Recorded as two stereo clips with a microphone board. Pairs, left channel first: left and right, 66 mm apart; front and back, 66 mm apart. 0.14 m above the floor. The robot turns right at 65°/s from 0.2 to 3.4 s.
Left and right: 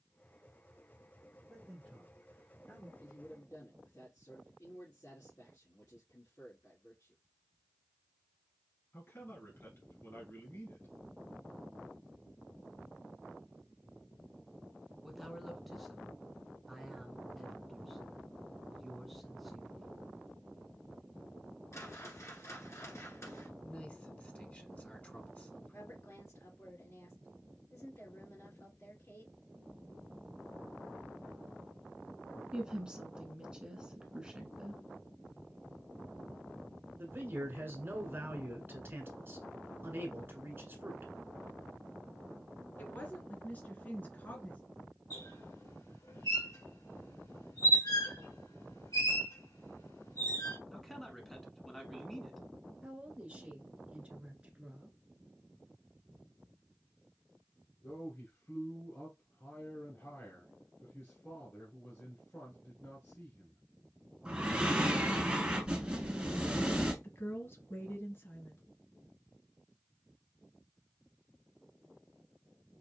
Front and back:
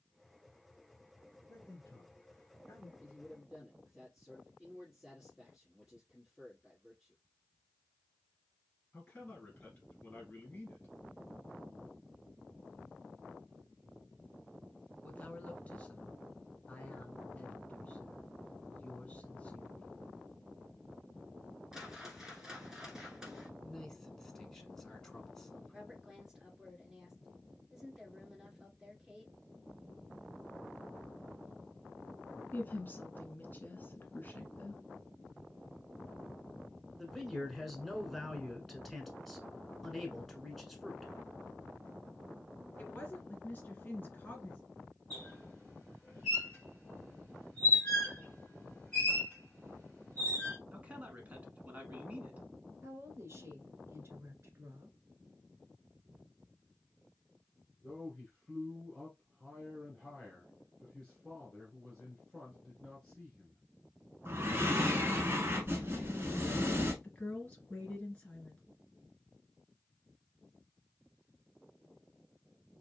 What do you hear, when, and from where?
1.5 s a man speaking: 30° right, 3 m; by 2.9 s 60° left, 3 m
3.0 s a man speaking: 75° left, 3.5 m; by 7.2 s 100° left, 3.5 m
8.9 s a man speaking: 65° left, 2 m
15.0 s a man speaking: straight ahead, 1.1 m
21.7 s a whoosh: 100° left, 1.4 m
23.6 s a man speaking: 70° left, 1.1 m
25.7 s a woman speaking: 100° left, 2.5 m
32.5 s a woman speaking: 25° right, 1.2 m
37.0 s a man speaking: 90° right, 1.2 m
42.8 s a woman speaking: 50° left, 2.0 m
45.1 s a squeak: 75° left, 3 m
50.7 s a man speaking: 165° left, 1.1 m
52.8 s a woman speaking: 160° right, 1.5 m
57.8 s a man speaking: 75° left, 1.5 m
64.2 s breathing: 160° right, 1.0 m
67.0 s a woman speaking: 65° left, 2 m